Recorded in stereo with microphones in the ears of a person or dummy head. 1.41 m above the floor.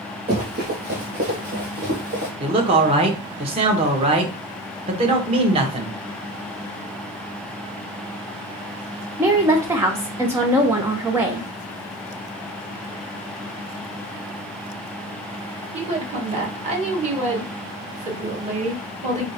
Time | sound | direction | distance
0.3 | running footsteps | 40° right (ahead or behind) | 2.5 m
2.4 | a man speaking | 30° right (ahead or behind) | 1.1 m
9.2 | a woman speaking | 15° right (ahead or behind) | 0.8 m
15.7 | a woman speaking | 35° right (ahead or behind) | 1.4 m